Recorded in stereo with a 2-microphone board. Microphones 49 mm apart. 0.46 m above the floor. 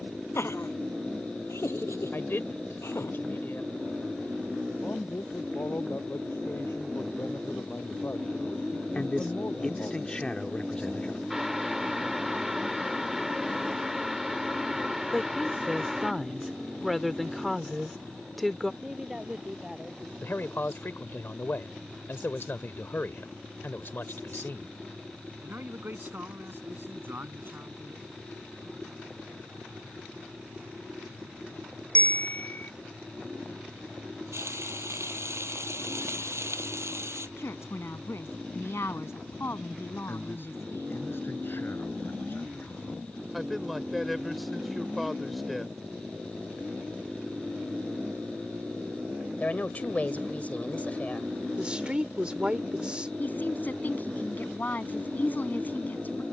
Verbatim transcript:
I did social media. Some people follow that legislation for the benefit of manufacturers. And this indistinct shadow representative. But he says signs rather than causes to go. Maybe that would be better. Harry paused frequently on the way, as there was nothing to hurry him, and there was much to be seen. And are you a great scholar, asked Lucy, drawing the child? Search were now brisk, and the hours appallingly long in this indistinct shadow. I've been like that ever since your father's death. There are no two ways of reasoning in this affair. The street was white with... He seems to think he can get wives as easily as he gets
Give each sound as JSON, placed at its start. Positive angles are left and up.
{"t": 0.3, "sound": "laughter", "side_deg": 75}
{"t": 2.1, "sound": "a woman speaking", "side_deg": 55}
{"t": 4.8, "sound": "a man speaking", "side_deg": 65}
{"t": 8.9, "sound": "a man speaking", "side_deg": 20}
{"t": 11.3, "sound": "boiling", "side_deg": -5}
{"t": 15.1, "sound": "a woman speaking", "side_deg": 0}
{"t": 18.8, "sound": "a woman speaking", "side_deg": -15}
{"t": 20.2, "sound": "a man speaking", "side_deg": 55}
{"t": 25.4, "sound": "a man speaking", "side_deg": -55}
{"t": 31.9, "sound": "a bell", "side_deg": 35}
{"t": 34.3, "sound": "frying", "side_deg": -80}
{"t": 37.4, "sound": "a woman speaking", "side_deg": 75}
{"t": 40.1, "sound": "a man speaking", "side_deg": 55}
{"t": 43.3, "sound": "a man speaking", "side_deg": 0}
{"t": 49.4, "sound": "a woman speaking", "side_deg": 35}
{"t": 51.6, "sound": "a woman speaking", "side_deg": -20}
{"t": 53.2, "sound": "a woman speaking", "side_deg": 40}